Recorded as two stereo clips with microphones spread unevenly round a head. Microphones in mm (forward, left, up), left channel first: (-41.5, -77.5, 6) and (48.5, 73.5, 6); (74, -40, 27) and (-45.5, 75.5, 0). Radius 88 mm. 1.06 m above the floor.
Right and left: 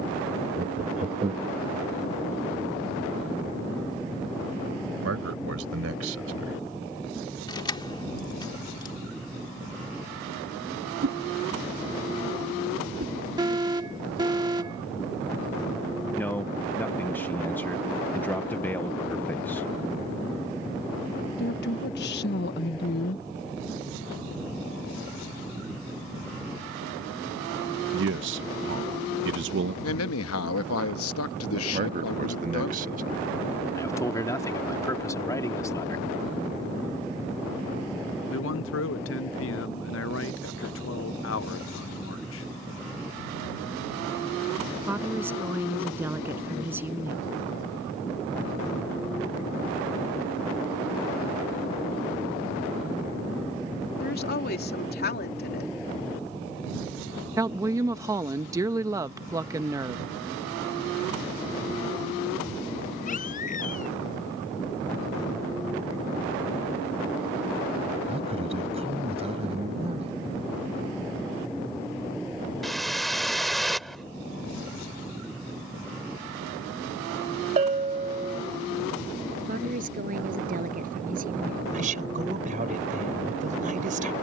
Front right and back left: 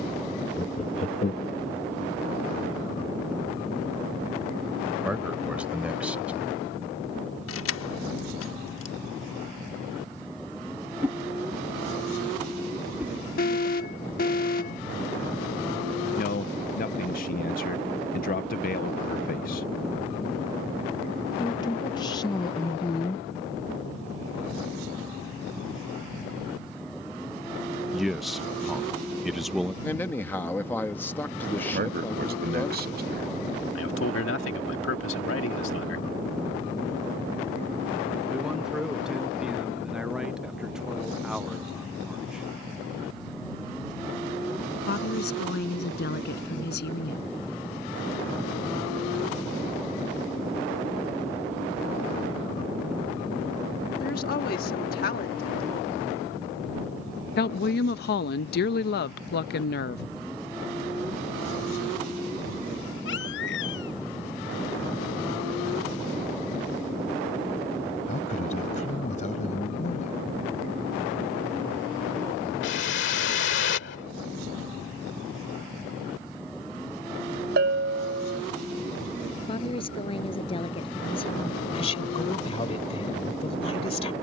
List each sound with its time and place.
0.6 s laughter: 15° left; by 1.6 s straight ahead
5.0 s a man speaking: 50° left
7.5 s keys jangling: 55° right
11.0 s a whoosh: 55° left
13.4 s an alarm: 10° right
16.2 s a man speaking: 45° right
21.3 s a woman speaking: 115° right
27.9 s a man speaking: 50° left
29.8 s a man speaking: 125° right
31.7 s a man speaking: 105° left
33.8 s a man speaking: 50° right
38.3 s a man speaking: 140° right
44.9 s a woman speaking: 20° right
54.0 s a woman speaking: 85° right
57.4 s a woman speaking: 15° right
63.0 s a baby crying: 75° right
68.1 s a man speaking: straight ahead
72.6 s a whoosh: 30° right
77.6 s a bell: 110° left
79.5 s a woman speaking: 15° left
81.7 s a woman speaking: 10° left